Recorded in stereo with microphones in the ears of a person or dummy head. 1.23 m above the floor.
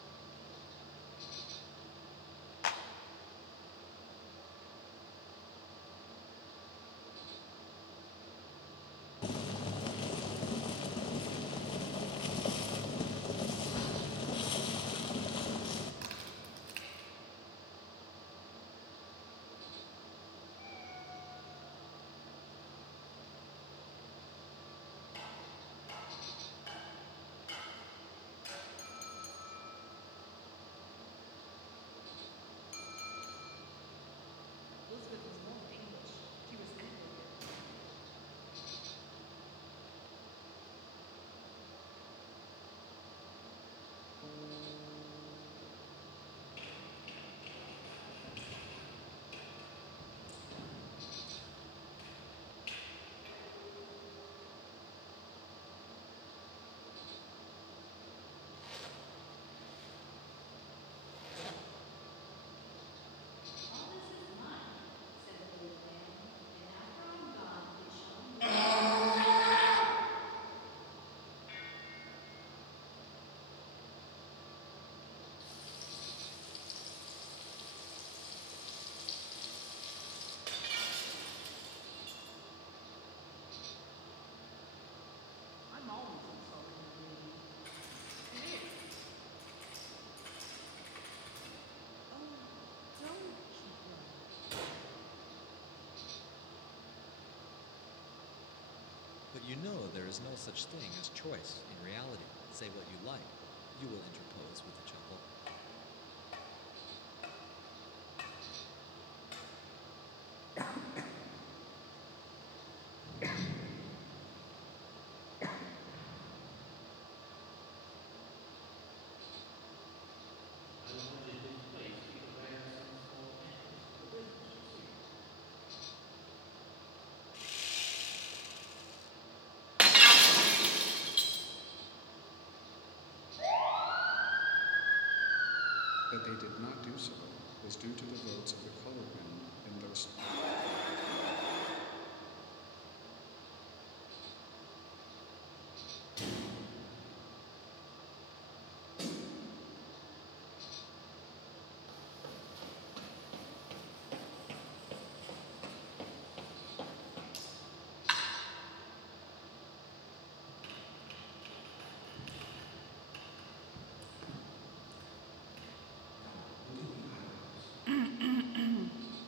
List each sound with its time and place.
2.6 s a clap: 50° left (ahead or behind), 0.6 m
9.2 s boiling: 25° left (ahead or behind), 0.6 m
16.0 s a crack: 40° right (ahead or behind), 1.3 m
20.5 s a cat meowing: 20° left (ahead or behind), 2.5 m
25.1 s tapping: 20° left (ahead or behind), 6 m
28.8 s a clink: 30° left (ahead or behind), 1.4 m
34.9 s a woman speaking: 50° right (ahead or behind), 1.7 m
37.4 s a gunshot: 40° right (ahead or behind), 2 m
44.2 s a guitar: 10° right (ahead or behind), 1.6 m
46.3 s a squeak: 35° left (ahead or behind), 6.5 m
53.2 s dishes clattering: centre (ahead or behind), 5 m
58.5 s a zipper: 5° left (ahead or behind), 1.5 m
63.7 s a woman speaking: 50° left (ahead or behind), 2.5 m
68.4 s a scream: 50° left (ahead or behind), 6 m
71.5 s a bell: 55° left (ahead or behind), 1.1 m
75.4 s frying: 30° left (ahead or behind), 2.5 m
80.5 s breaking glass: 30° right (ahead or behind), 1.1 m
85.7 s a woman speaking: 20° right (ahead or behind), 1.7 m
87.6 s typing on a keyboard: 10° left (ahead or behind), 3.5 m
92.1 s a woman speaking: 70° right (ahead or behind), 0.7 m
94.5 s a gunshot: 25° right (ahead or behind), 1.0 m
99.3 s a man speaking: 45° left (ahead or behind), 0.6 m
105.5 s tapping: 25° left (ahead or behind), 0.8 m
110.6 s a cough: 10° left (ahead or behind), 0.8 m
115.9 s an explosion: 10° left (ahead or behind), 6.5 m
120.8 s a man speaking: 40° right (ahead or behind), 3 m
127.3 s sawing: 45° left (ahead or behind), 0.9 m
129.8 s breaking glass: 10° right (ahead or behind), 1.0 m
133.4 s a siren: 15° left (ahead or behind), 6.5 m; by 136.0 s 5° right (ahead or behind), 6 m
136.1 s a man speaking: 50° left (ahead or behind), 1.2 m
140.2 s an alarm: 45° left (ahead or behind), 5 m
146.2 s a door slam: 25° left (ahead or behind), 5.5 m
149.0 s a snare drum: 5° right (ahead or behind), 4 m
151.9 s running footsteps: 65° right (ahead or behind), 3 m; by 157.2 s 10° left (ahead or behind), 2.5 m
157.3 s a pop: 5° right (ahead or behind), 2 m
160.4 s a squeak: 50° right (ahead or behind), 2.5 m
166.2 s a man speaking: 50° left (ahead or behind), 5.5 m
167.9 s throat clearing: 70° right (ahead or behind), 0.5 m